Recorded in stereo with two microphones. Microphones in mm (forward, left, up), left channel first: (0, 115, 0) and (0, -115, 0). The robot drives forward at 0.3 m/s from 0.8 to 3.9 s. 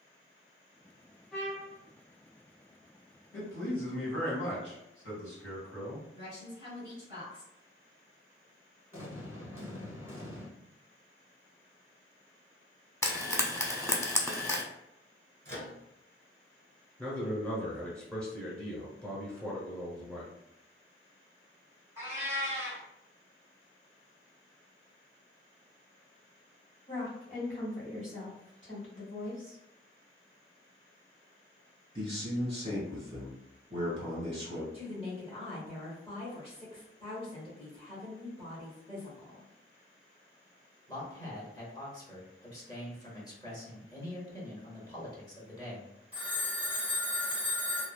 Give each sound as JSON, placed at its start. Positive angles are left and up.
{"t": 1.3, "sound": "a trumpet", "side_deg": 0, "distance_m": 0.8}
{"t": 3.3, "sound": "a man speaking", "side_deg": 10, "distance_m": 1.8}
{"t": 6.1, "sound": "a woman speaking", "side_deg": 45, "distance_m": 2.0}
{"t": 8.9, "sound": "an explosion", "side_deg": -10, "distance_m": 0.8}
{"t": 13.0, "sound": "frying", "side_deg": 15, "distance_m": 0.5}
{"t": 15.4, "sound": "a microwave", "side_deg": -45, "distance_m": 1.4}
{"t": 17.0, "sound": "a man speaking", "side_deg": 5, "distance_m": 1.0}
{"t": 22.0, "sound": "a cat meowing", "side_deg": -10, "distance_m": 1.3}
{"t": 26.9, "sound": "a woman speaking", "side_deg": 30, "distance_m": 1.7}
{"t": 31.9, "sound": "a man speaking", "side_deg": -20, "distance_m": 2.0}
{"t": 34.7, "sound": "a woman speaking", "side_deg": 25, "distance_m": 1.2}
{"t": 40.9, "sound": "a man speaking", "side_deg": 15, "distance_m": 0.9}
{"t": 46.1, "sound": "a phone ringing", "side_deg": -5, "distance_m": 0.7}